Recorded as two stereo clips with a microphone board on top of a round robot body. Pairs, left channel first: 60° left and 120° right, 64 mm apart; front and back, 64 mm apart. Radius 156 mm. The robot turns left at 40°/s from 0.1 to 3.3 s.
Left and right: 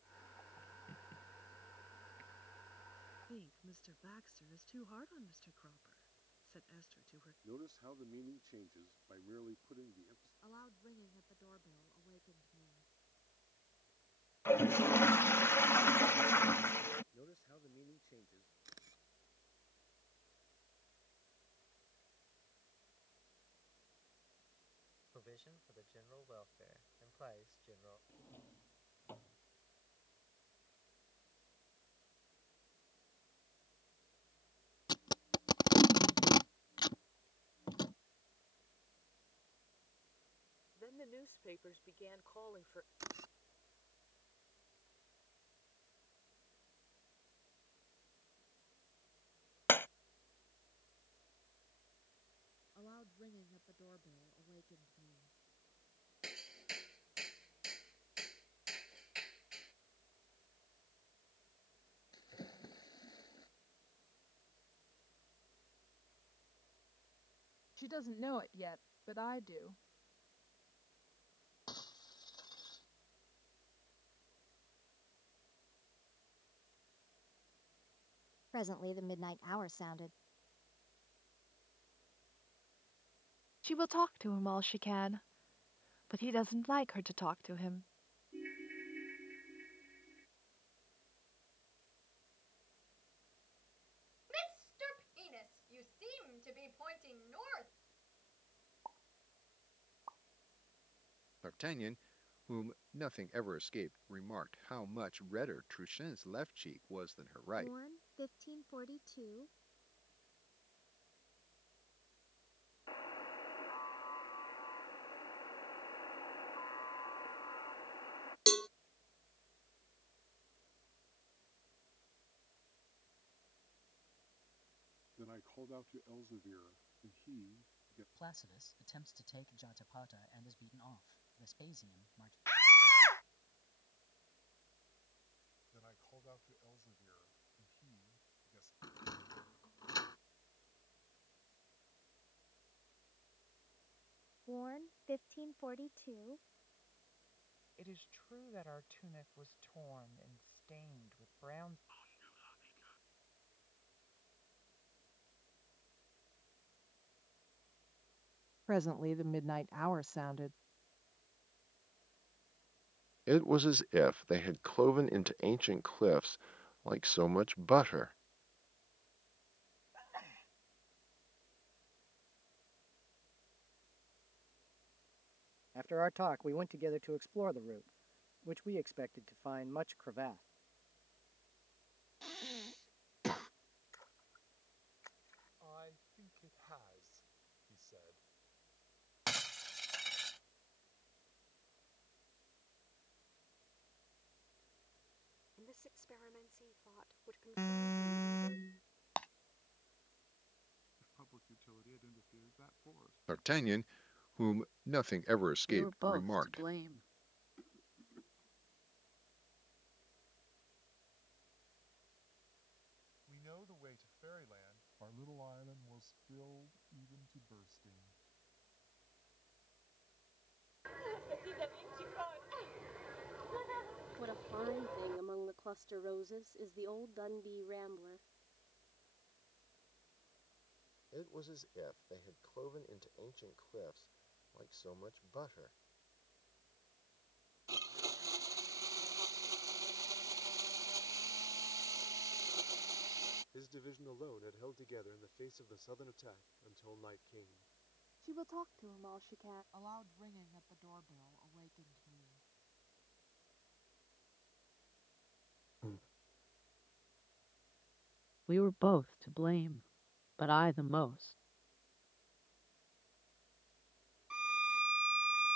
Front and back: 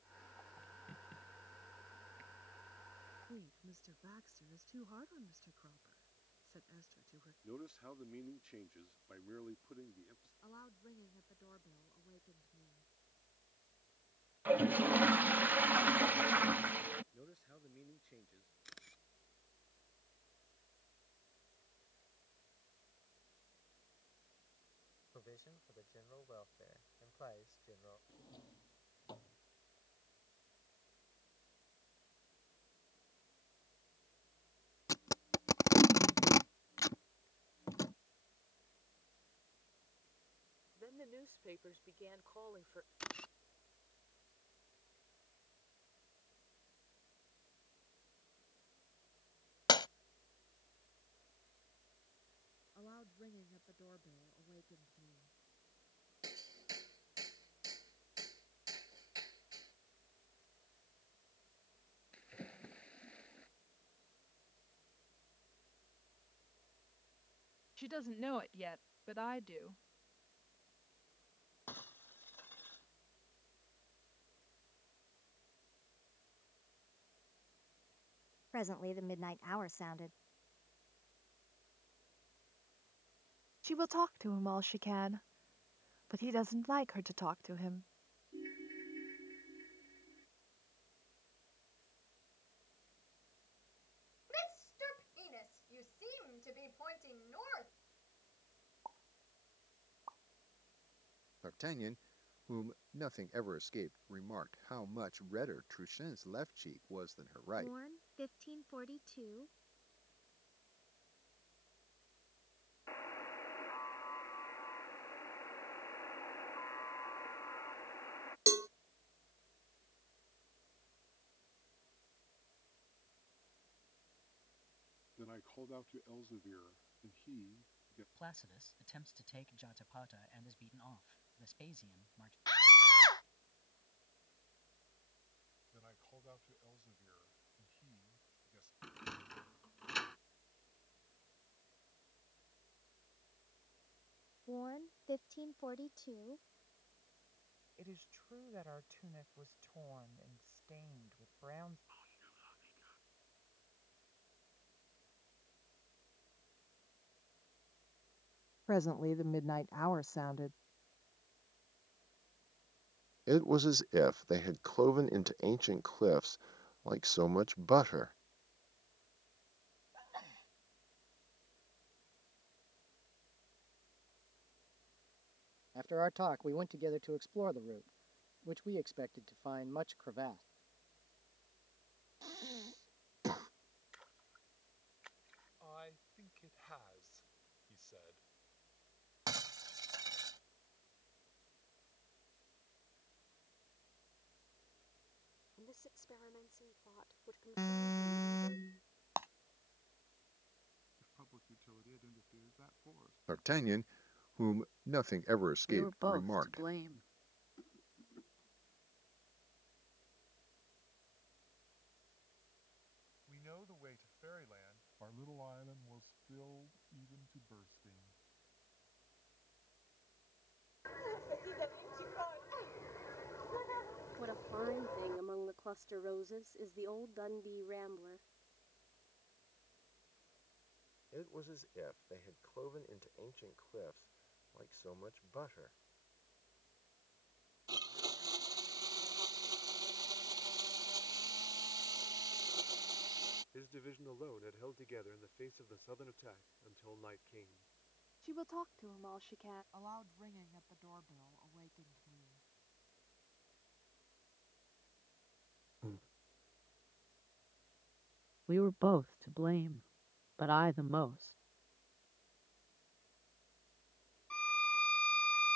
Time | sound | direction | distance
3.3 | a woman speaking | 135° left | ?
7.4 | a man speaking | 105° right | ?
10.4 | a woman speaking | 30° left | ?
14.4 | a toilet flushing | 115° left | ?
17.1 | a man speaking | 95° left | ?
18.6 | a camera shutter | 85° right | ?
25.1 | a man speaking | 35° right | ?
28.1 | a drawer | straight ahead | ?
34.9 | tape being pulled | 40° left | ?
40.8 | a woman speaking | 120° left | ?
43.0 | a camera shutter | 75° right | ?
49.7 | breaking glass | straight ahead | ?
52.8 | a woman speaking | 35° left | ?
56.2 | hammering | 160° left | ?
62.1 | a splash | 75° left | ?
67.8 | a woman speaking | 80° left | ?
71.7 | breaking glass | 60° left | ?
78.5 | a woman speaking | 50° left | ?
83.6 | a woman speaking | 130° left | ?
88.3 | a ringtone | 165° left | ?
94.3 | a shout | 45° right | ?
98.8 | a pop | 155° right | ?
101.4 | a man speaking | 165° left | ?
107.6 | a woman speaking | 80° left | ?
112.9 | a buzzer | 50° left | ?
118.5 | a cowbell | 140° left | ?
125.2 | a man speaking | 65° right | ?
128.2 | a man speaking | 75° left | ?
132.5 | a scream | 10° left | ?
135.7 | a man speaking | 105° left | ?
138.8 | a sliding door | 85° left | ?
144.5 | a woman speaking | straight ahead | ?
147.8 | a woman speaking | 125° left | ?
151.9 | whispering | 125° left | ?
158.7 | a woman speaking | 35° right | ?
163.3 | a man speaking | 170° left | ?
169.9 | a sneeze | 170° right | ?
175.8 | a man speaking | 170° right | ?
182.2 | breathing | 145° left | ?
183.9 | a splash | 100° left | ?
185.6 | a man speaking | 85° right | ?
189.3 | breaking glass | 150° left | ?
195.6 | a woman speaking | 20° right | ?
197.6 | an alarm | 20° left | ?
199.2 | breaking glass | 120° left | ?
201.0 | a man speaking | 120° left | ?
203.3 | a man speaking | 150° left | ?
205.7 | a woman speaking | 150° right | ?
207.6 | a rattle | 25° right | ?
213.3 | a man speaking | 135° right | ?
215.0 | a man speaking | 120° right | ?
220.8 | laughter | 45° right | ?
224.2 | a woman speaking | 140° right | ?
231.1 | a man speaking | 55° left | ?
237.7 | a blender | 160° right | ?
243.5 | a man speaking | 60° left | ?
248.2 | a woman speaking | 85° right | ?
249.7 | a woman speaking | 140° right | ?
255.8 | breathing | 120° left | ?
258.5 | a woman speaking | 125° left | ?
264.3 | a violin | 60° right | ?